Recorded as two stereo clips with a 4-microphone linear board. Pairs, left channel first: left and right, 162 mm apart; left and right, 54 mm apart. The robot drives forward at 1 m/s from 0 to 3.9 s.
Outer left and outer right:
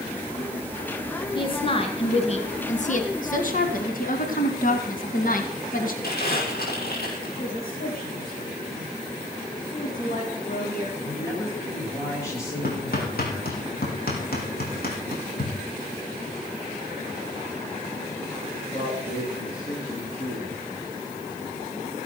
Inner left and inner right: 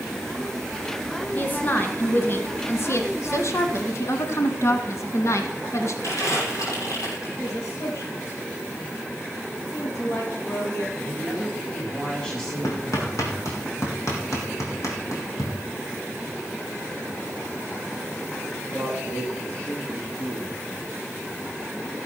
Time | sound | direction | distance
1.4 | a woman speaking | 30° left (ahead or behind) | 3 m
6.0 | crumpling | 70° left (ahead or behind) | 6 m
7.4 | a woman speaking | 65° left (ahead or behind) | 6.5 m
11.0 | a man speaking | 20° left (ahead or behind) | 4 m
12.6 | hammering | 70° left (ahead or behind) | 4.5 m
18.6 | a man speaking | 20° left (ahead or behind) | 8.5 m